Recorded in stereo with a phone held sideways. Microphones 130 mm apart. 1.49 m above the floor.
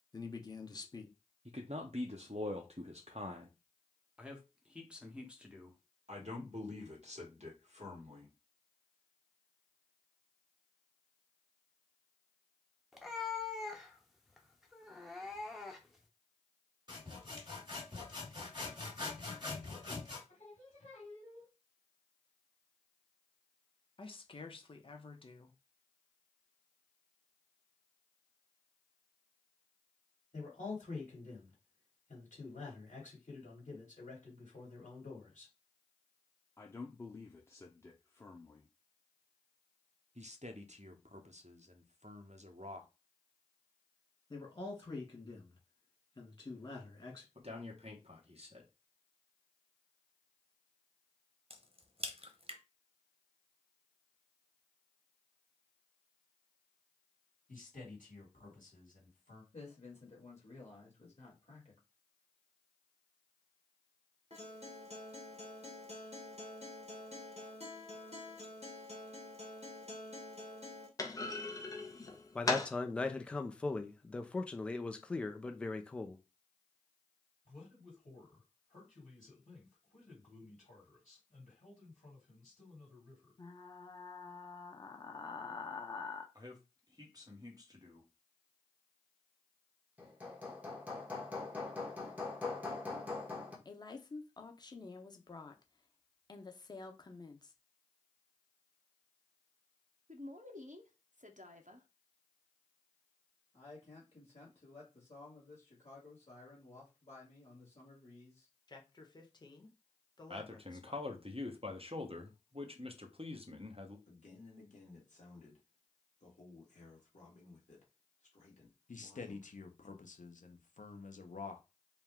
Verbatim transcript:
Then he began to speak. He could not be disloyal to his kind. I have heaps and heaps to do. I don't believe it, said Dick firmly. I scarcely ever do. They were all three condemned, and the two latter executed on gibbets erected before their own doors. I don't believe it, said Dick firmly. Be steady to your purposes and firm as a rock. They were all three condemned, and the two latter executed. Put down your paint pot, he said. Be steady to your purposes and firm. This Vincent at once realized was not practical. By that time, night had come fully, though fortunately it was clear but very cold. Glutted with horror, Hercules at length quitted gloomy Tartarus, and beheld in front of him still another river. I have heaps and heaps to do. A licensed auctioneer was brought, and the sale commenced. Good morning, said Diva. I can't consent to let the song of this Chicago siren waft by me on the summer breeze. Chapter fifteen. The Atherton collared the youth by the shoulder, which Mister Pleasman had... Again and again it sounded, the whole air throbbing with it, strident. Be steady to your purposes and firm as a rock.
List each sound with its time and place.
0.1 s a man speaking: 30° left (ahead or behind), 0.6 m
1.4 s a man speaking: 60° right (ahead or behind), 0.5 m
4.2 s a man speaking: 10° right (ahead or behind), 1.0 m
6.1 s a man speaking: 55° right (ahead or behind), 1.5 m
12.9 s a cat meowing: 5° right (ahead or behind), 0.8 m
16.9 s sawing: 35° right (ahead or behind), 1.9 m
20.3 s singing: 60° left (ahead or behind), 3 m
24.0 s a woman speaking: 40° left (ahead or behind), 0.8 m
30.3 s a man speaking: 70° left (ahead or behind), 2.5 m
36.6 s a man speaking: 20° left (ahead or behind), 0.5 m
40.1 s a man speaking: 60° right (ahead or behind), 0.6 m
44.3 s a man speaking: 40° left (ahead or behind), 2.0 m
47.4 s a man speaking: 50° right (ahead or behind), 1.1 m
51.5 s a crack: 50° right (ahead or behind), 0.7 m
57.5 s a man speaking: 80° left, 2.5 m
59.5 s a man speaking: 55° left (ahead or behind), 2 m
64.3 s a guitar: 55° right (ahead or behind), 1.2 m
71.0 s a clunk: 25° left (ahead or behind), 0.7 m
72.3 s a man speaking: 10° left (ahead or behind), 0.5 m
77.5 s a man speaking: 75° left (ahead or behind), 2.5 m
83.4 s frying: 35° left (ahead or behind), 0.5 m
86.3 s a man speaking: 30° right (ahead or behind), 1.3 m
90.0 s hammering: 10° right (ahead or behind), 1.3 m
93.7 s a woman speaking: 30° left (ahead or behind), 0.6 m
100.1 s a woman speaking: 75° right (ahead or behind), 0.7 m
103.5 s a man speaking: 55° left (ahead or behind), 2 m
108.7 s a man speaking: 35° left (ahead or behind), 1.0 m
110.3 s a man speaking: 45° right (ahead or behind), 0.8 m
114.1 s a man speaking: 65° left (ahead or behind), 1.9 m
118.9 s a man speaking: 75° left (ahead or behind), 0.7 m